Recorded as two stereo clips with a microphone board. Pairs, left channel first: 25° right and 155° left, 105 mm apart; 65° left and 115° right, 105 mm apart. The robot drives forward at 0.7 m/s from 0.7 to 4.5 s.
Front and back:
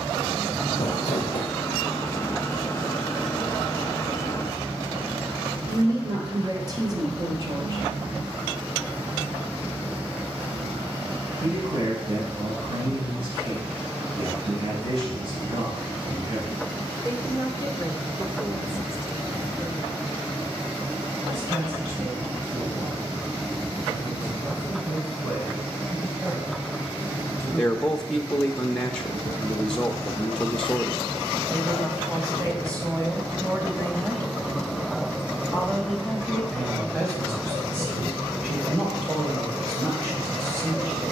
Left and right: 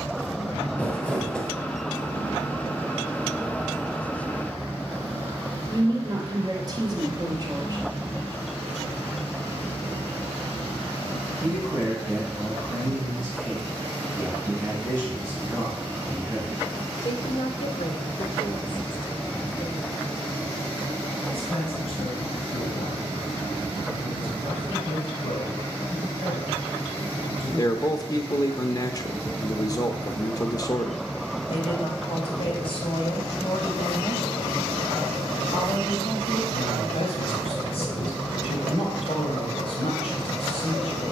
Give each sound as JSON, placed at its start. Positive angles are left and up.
{"t": 0.8, "sound": "crumpling", "azimuth_deg": -10, "distance_m": 1.7}
{"t": 5.7, "sound": "a woman speaking", "azimuth_deg": -165, "distance_m": 3.0}
{"t": 11.4, "sound": "a man speaking", "azimuth_deg": 180, "distance_m": 4.5}
{"t": 17.0, "sound": "a woman speaking", "azimuth_deg": 105, "distance_m": 1.4}
{"t": 21.3, "sound": "a man speaking", "azimuth_deg": 95, "distance_m": 2.5}
{"t": 27.6, "sound": "a man speaking", "azimuth_deg": 55, "distance_m": 0.6}
{"t": 31.5, "sound": "a woman speaking", "azimuth_deg": 100, "distance_m": 3.0}
{"t": 36.5, "sound": "a man speaking", "azimuth_deg": 95, "distance_m": 2.5}